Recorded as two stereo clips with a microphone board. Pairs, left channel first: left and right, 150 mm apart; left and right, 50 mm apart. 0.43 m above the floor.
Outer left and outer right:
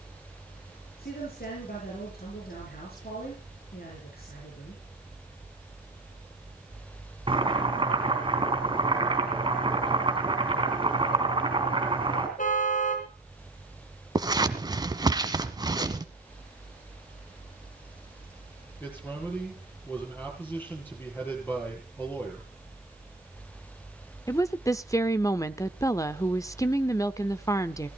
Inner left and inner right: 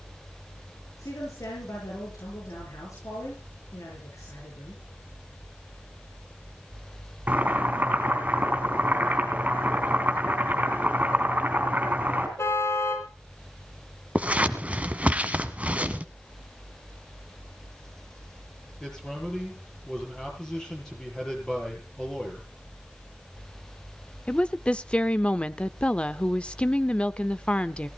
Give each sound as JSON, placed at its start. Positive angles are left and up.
{"t": 1.0, "sound": "a woman speaking", "side_deg": 75, "distance_m": 7.5}
{"t": 7.3, "sound": "boiling", "side_deg": -30, "distance_m": 4.0}
{"t": 12.4, "sound": "a car horn", "side_deg": 55, "distance_m": 4.0}
{"t": 14.2, "sound": "scissors", "side_deg": -25, "distance_m": 1.1}
{"t": 18.8, "sound": "a man speaking", "side_deg": 10, "distance_m": 8.5}
{"t": 24.3, "sound": "a woman speaking", "side_deg": 20, "distance_m": 0.7}